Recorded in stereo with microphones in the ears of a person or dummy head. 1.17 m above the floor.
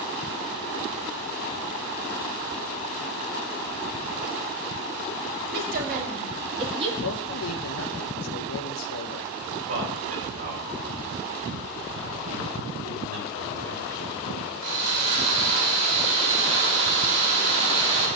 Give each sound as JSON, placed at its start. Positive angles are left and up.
{"t": 5.5, "sound": "a woman speaking", "side_deg": -55, "distance_m": 2.5}
{"t": 7.0, "sound": "a man speaking", "side_deg": 75, "distance_m": 0.8}
{"t": 9.7, "sound": "a man speaking", "side_deg": -75, "distance_m": 5.5}
{"t": 14.6, "sound": "sawing", "side_deg": -80, "distance_m": 5.5}